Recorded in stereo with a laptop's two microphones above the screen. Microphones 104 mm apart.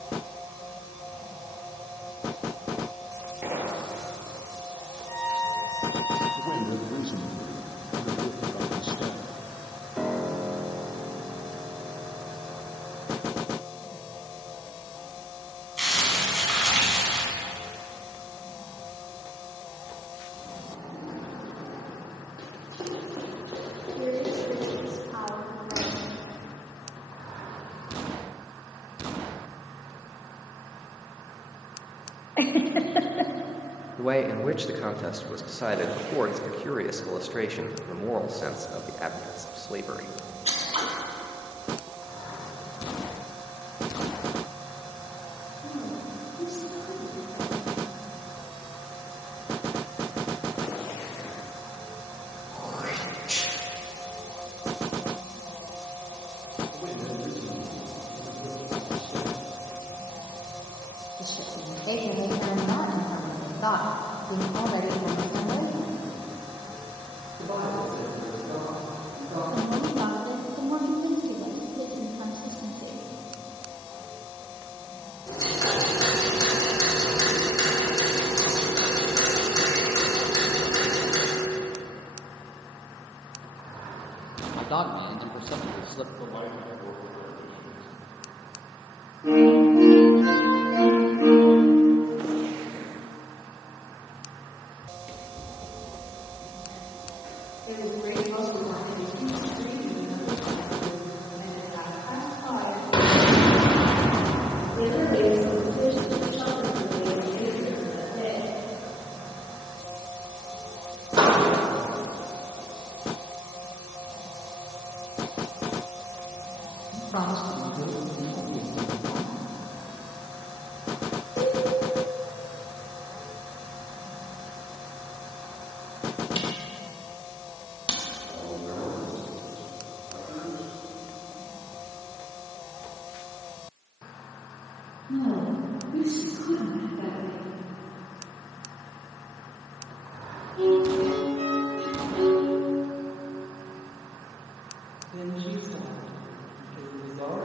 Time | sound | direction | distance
3.4 | footsteps | 25° right (ahead or behind) | 1.1 m
5.0 | a violin | 25° left (ahead or behind) | 2.0 m
6.4 | a man speaking | 45° left (ahead or behind) | 0.6 m
10.0 | a piano | centre (ahead or behind) | 0.6 m
15.8 | crumpling | 5° left (ahead or behind) | 2.0 m
20.3 | a sliding door | 55° left (ahead or behind) | 2.5 m
22.4 | running footsteps | 40° right (ahead or behind) | 2 m
24.0 | a woman speaking | 35° right (ahead or behind) | 1.4 m
25.7 | a door slam | 35° left (ahead or behind) | 1.9 m
32.4 | a giggle | 15° left (ahead or behind) | 0.5 m
34.0 | a man speaking | 5° right (ahead or behind) | 0.6 m
40.5 | scissors | 70° right (ahead or behind) | 1.0 m
45.6 | a woman speaking | 35° left (ahead or behind) | 2 m
52.5 | throat clearing | centre (ahead or behind) | 2.5 m
56.7 | a man speaking | 10° left (ahead or behind) | 3 m
61.2 | a woman speaking | 45° left (ahead or behind) | 0.8 m
67.4 | a woman speaking | 85° right | 1.5 m
69.5 | a woman speaking | 45° right (ahead or behind) | 0.8 m
75.3 | ticking | 35° left (ahead or behind) | 2.5 m
84.5 | a man speaking | 55° left (ahead or behind) | 0.5 m
86.2 | a man speaking | 65° left (ahead or behind) | 1.2 m
89.2 | a violin | 30° right (ahead or behind) | 2.0 m
94.8 | running footsteps | 10° right (ahead or behind) | 1.1 m
97.7 | a woman speaking | 40° left (ahead or behind) | 2.5 m
102.9 | an explosion | 55° left (ahead or behind) | 1.6 m
104.7 | a woman speaking | 40° left (ahead or behind) | 3.5 m
111.2 | a door slam | 50° right (ahead or behind) | 2 m
116.9 | a man speaking | 45° left (ahead or behind) | 1.1 m
121.4 | a cowbell | 40° left (ahead or behind) | 1.3 m
126.3 | a camera shutter | 55° left (ahead or behind) | 1.0 m
128.2 | a man speaking | 35° right (ahead or behind) | 3 m
135.1 | a woman speaking | 85° left | 1.7 m
140.6 | a violin | 85° right | 2 m
145.1 | a woman speaking | 70° right (ahead or behind) | 1.5 m